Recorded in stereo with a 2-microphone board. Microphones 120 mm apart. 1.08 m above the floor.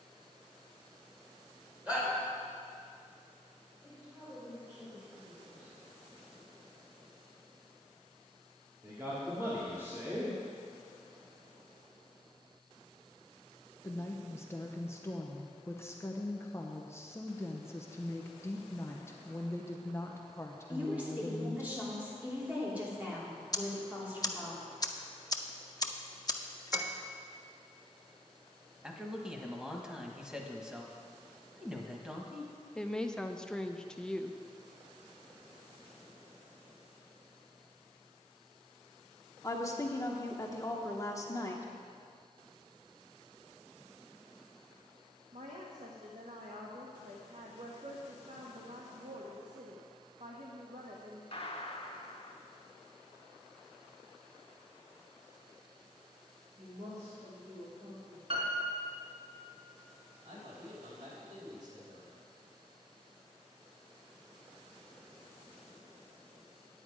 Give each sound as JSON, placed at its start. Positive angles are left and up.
{"t": 1.9, "sound": "a shout", "side_deg": -10, "distance_m": 3.5}
{"t": 3.8, "sound": "a woman speaking", "side_deg": -20, "distance_m": 4.5}
{"t": 8.8, "sound": "a man speaking", "side_deg": -20, "distance_m": 2.0}
{"t": 13.8, "sound": "a woman speaking", "side_deg": 20, "distance_m": 0.8}
{"t": 20.7, "sound": "a woman speaking", "side_deg": -10, "distance_m": 3.0}
{"t": 23.5, "sound": "ticking", "side_deg": 30, "distance_m": 0.6}
{"t": 26.7, "sound": "a piano", "side_deg": -20, "distance_m": 0.9}
{"t": 28.8, "sound": "a man speaking", "side_deg": -5, "distance_m": 1.2}
{"t": 32.8, "sound": "a woman speaking", "side_deg": 5, "distance_m": 0.6}
{"t": 39.4, "sound": "a woman speaking", "side_deg": 25, "distance_m": 0.9}
{"t": 45.3, "sound": "a woman speaking", "side_deg": -75, "distance_m": 1.1}
{"t": 51.3, "sound": "a gunshot", "side_deg": 45, "distance_m": 0.9}
{"t": 56.6, "sound": "a woman speaking", "side_deg": -80, "distance_m": 3.5}
{"t": 58.3, "sound": "a piano", "side_deg": -55, "distance_m": 3.5}
{"t": 60.2, "sound": "a man speaking", "side_deg": -80, "distance_m": 4.0}